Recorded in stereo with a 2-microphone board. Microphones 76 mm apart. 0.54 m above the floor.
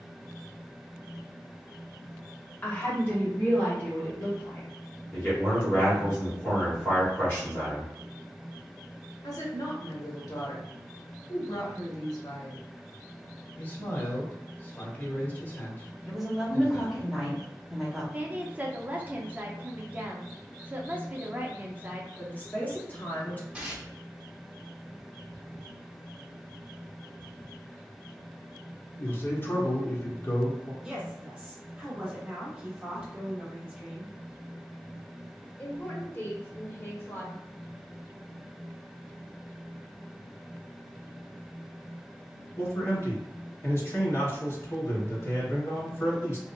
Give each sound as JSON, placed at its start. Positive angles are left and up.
{"t": 2.6, "sound": "a woman speaking", "side_deg": 25, "distance_m": 0.9}
{"t": 5.1, "sound": "a man speaking", "side_deg": 10, "distance_m": 1.9}
{"t": 9.2, "sound": "a woman speaking", "side_deg": 60, "distance_m": 1.5}
{"t": 13.6, "sound": "a man speaking", "side_deg": 25, "distance_m": 1.3}
{"t": 16.1, "sound": "a woman speaking", "side_deg": -5, "distance_m": 0.9}
{"t": 18.1, "sound": "a woman speaking", "side_deg": -20, "distance_m": 0.7}
{"t": 22.2, "sound": "a woman speaking", "side_deg": 25, "distance_m": 1.0}
{"t": 23.5, "sound": "tearing paper", "side_deg": -15, "distance_m": 1.0}
{"t": 29.0, "sound": "a man speaking", "side_deg": 30, "distance_m": 0.9}
{"t": 30.8, "sound": "a woman speaking", "side_deg": -15, "distance_m": 1.6}
{"t": 35.6, "sound": "a woman speaking", "side_deg": 35, "distance_m": 1.2}
{"t": 42.6, "sound": "a man speaking", "side_deg": 40, "distance_m": 1.8}